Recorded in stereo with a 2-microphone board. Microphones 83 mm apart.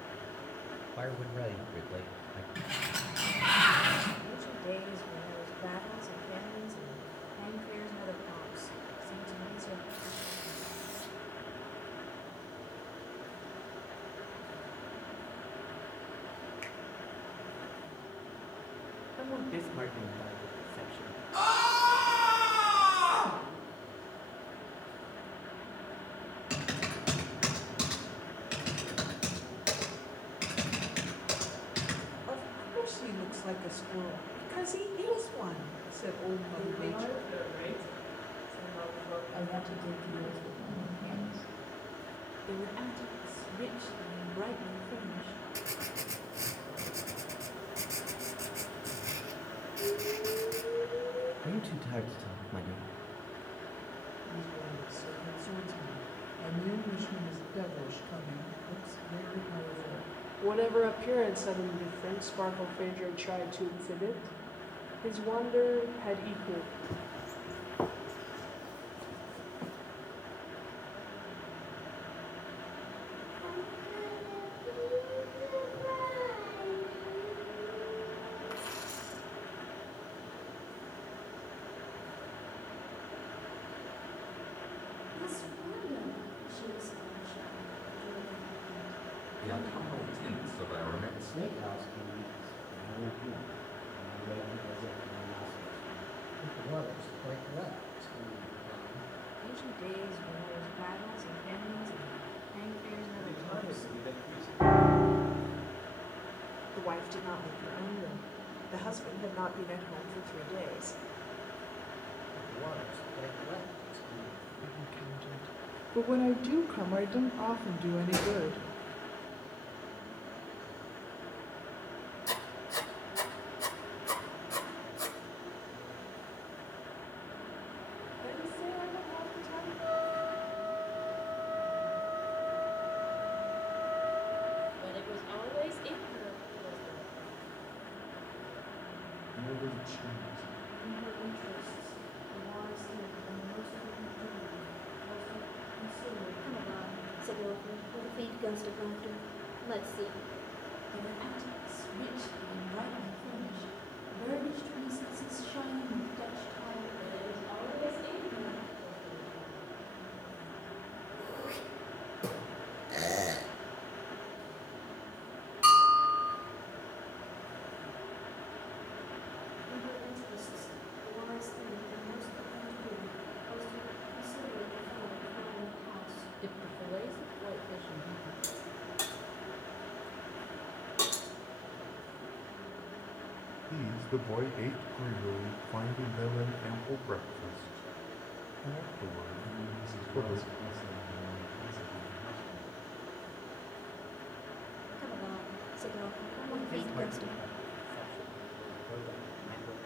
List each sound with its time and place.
1.0 s a man speaking: 10° left (ahead or behind), 1.1 m
2.5 s a sliding door: 5° right (ahead or behind), 3 m
4.2 s a woman speaking: 45° left (ahead or behind), 1.7 m
9.9 s tearing paper: 30° right (ahead or behind), 1.8 m
16.6 s a finger snap: 30° left (ahead or behind), 1.3 m
19.2 s a man speaking: 5° left (ahead or behind), 1.4 m
21.3 s a scream: 50° right (ahead or behind), 8 m
26.5 s typing on a keyboard: 10° right (ahead or behind), 4.5 m
32.3 s a woman speaking: 25° right (ahead or behind), 1.5 m
36.5 s a woman speaking: 40° right (ahead or behind), 5.5 m
39.3 s a woman speaking: 80° right, 6 m
42.5 s a woman speaking: 25° right (ahead or behind), 1.0 m
45.5 s writing: 45° right (ahead or behind), 0.7 m
49.8 s an explosion: 60° left (ahead or behind), 1.7 m
51.4 s a man speaking: 20° right (ahead or behind), 1.7 m
54.3 s a woman speaking: 35° left (ahead or behind), 2 m
60.4 s a woman speaking: 20° right (ahead or behind), 0.8 m
66.8 s running footsteps: 55° left (ahead or behind), 0.9 m; by 69.8 s 40° right (ahead or behind), 1.5 m
73.4 s singing: 45° right (ahead or behind), 2.5 m
78.5 s a dropped coin: 50° left (ahead or behind), 2 m
85.1 s a woman speaking: 65° right (ahead or behind), 7 m
89.4 s a man speaking: 5° right (ahead or behind), 5.5 m
91.2 s a man speaking: 25° right (ahead or behind), 3 m
96.4 s a man speaking: 40° right (ahead or behind), 1.5 m
99.4 s a woman speaking: 10° left (ahead or behind), 2.5 m
103.2 s a man speaking: 50° left (ahead or behind), 2 m
104.6 s a piano: 55° right (ahead or behind), 1.9 m
106.8 s a woman speaking: 15° left (ahead or behind), 0.9 m
112.3 s a man speaking: 30° left (ahead or behind), 1.4 m
114.6 s a woman speaking: 20° right (ahead or behind), 0.8 m
118.1 s a gunshot: 50° right (ahead or behind), 6.5 m
122.3 s writing: 50° left (ahead or behind), 1.1 m
128.2 s a woman speaking: 60° left (ahead or behind), 2.5 m
129.8 s a trumpet: 55° right (ahead or behind), 0.6 m
134.8 s a woman speaking: 5° right (ahead or behind), 1.2 m
139.3 s a man speaking: 5° left (ahead or behind), 3 m
140.8 s a woman speaking: 55° right (ahead or behind), 4 m
146.4 s a woman speaking: 20° right (ahead or behind), 1.6 m
150.9 s a woman speaking: 55° right (ahead or behind), 4 m
157.0 s a woman speaking: 60° right (ahead or behind), 8 m
161.2 s throat clearing: 45° right (ahead or behind), 3.5 m
162.9 s a squeak: 50° right (ahead or behind), 1.2 m
165.6 s a bell: 25° right (ahead or behind), 4 m
169.7 s a woman speaking: 55° right (ahead or behind), 8 m
176.4 s a woman speaking: 30° right (ahead or behind), 1.1 m
178.4 s a crack: 35° left (ahead or behind), 2.5 m
183.7 s a man speaking: 30° left (ahead or behind), 1.0 m
189.4 s a man speaking: 75° right (ahead or behind), 5 m
195.0 s a woman speaking: 5° left (ahead or behind), 1.1 m
196.4 s a man speaking: 40° left (ahead or behind), 1.7 m